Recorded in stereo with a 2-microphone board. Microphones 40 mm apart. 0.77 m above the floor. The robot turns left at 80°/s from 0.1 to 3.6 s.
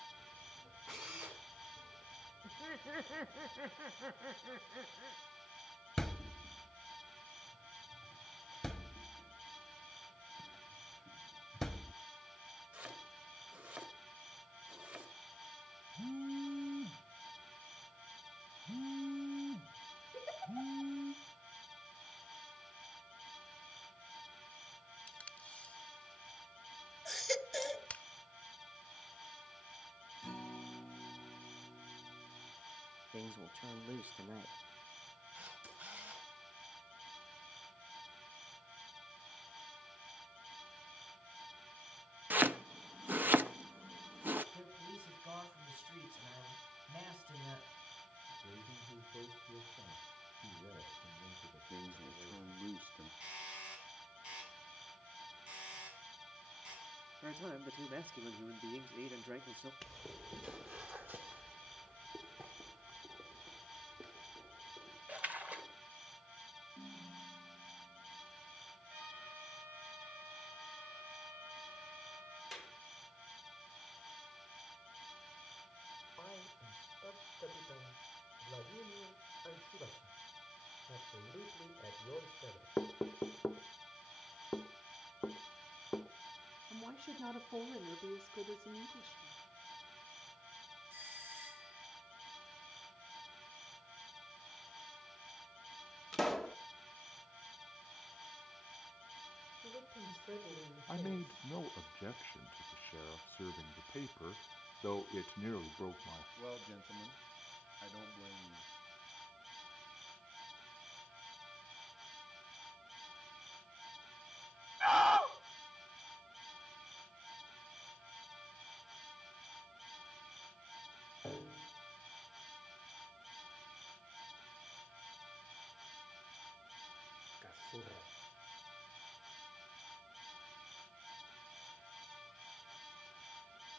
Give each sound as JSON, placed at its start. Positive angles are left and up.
{"t": 0.9, "sound": "a drill", "azimuth_deg": 10, "distance_m": 8.5}
{"t": 2.4, "sound": "laughter", "azimuth_deg": 25, "distance_m": 1.2}
{"t": 6.0, "sound": "a thud", "side_deg": 5, "distance_m": 1.0}
{"t": 12.7, "sound": "chopping", "side_deg": -50, "distance_m": 2.5}
{"t": 15.9, "sound": "a phone buzzing", "side_deg": -35, "distance_m": 1.9}
{"t": 20.1, "sound": "a giggle", "side_deg": 20, "distance_m": 2.0}
{"t": 25.1, "sound": "tape being pulled", "side_deg": 30, "distance_m": 0.6}
{"t": 27.1, "sound": "a baby crying", "side_deg": 0, "distance_m": 0.7}
{"t": 30.2, "sound": "a guitar", "side_deg": 20, "distance_m": 3.0}
{"t": 33.1, "sound": "a man speaking", "side_deg": -40, "distance_m": 0.8}
{"t": 35.3, "sound": "a camera shutter", "side_deg": -60, "distance_m": 9.5}
{"t": 42.3, "sound": "chopping", "side_deg": -50, "distance_m": 0.8}
{"t": 44.5, "sound": "a man speaking", "side_deg": -60, "distance_m": 6.5}
{"t": 48.4, "sound": "a man speaking", "side_deg": -60, "distance_m": 4.0}
{"t": 51.7, "sound": "a man speaking", "side_deg": -45, "distance_m": 1.0}
{"t": 53.2, "sound": "a doorbell", "side_deg": -25, "distance_m": 7.5}
{"t": 57.2, "sound": "a man speaking", "side_deg": -45, "distance_m": 1.1}
{"t": 59.8, "sound": "footsteps", "side_deg": 5, "distance_m": 0.9}
{"t": 65.1, "sound": "a splash", "side_deg": -40, "distance_m": 2.0}
{"t": 66.8, "sound": "a ringtone", "side_deg": 20, "distance_m": 6.5}
{"t": 68.9, "sound": "a trumpet", "side_deg": -45, "distance_m": 7.5}
{"t": 72.5, "sound": "a clap", "side_deg": 0, "distance_m": 3.0}
{"t": 76.2, "sound": "a man speaking", "side_deg": 40, "distance_m": 3.0}
{"t": 82.8, "sound": "knocking", "side_deg": 40, "distance_m": 0.8}
{"t": 86.7, "sound": "a woman speaking", "side_deg": -55, "distance_m": 2.0}
{"t": 90.9, "sound": "a doorbell", "side_deg": -60, "distance_m": 2.0}
{"t": 96.1, "sound": "a pop", "side_deg": 5, "distance_m": 1.1}
{"t": 99.6, "sound": "a woman speaking", "side_deg": -60, "distance_m": 3.0}
{"t": 100.9, "sound": "a man speaking", "side_deg": 55, "distance_m": 0.7}
{"t": 106.4, "sound": "a man speaking", "side_deg": -10, "distance_m": 1.1}
{"t": 114.8, "sound": "a scream", "side_deg": -25, "distance_m": 1.5}
{"t": 121.2, "sound": "a piano", "side_deg": 55, "distance_m": 5.0}
{"t": 127.4, "sound": "a man speaking", "side_deg": -25, "distance_m": 1.9}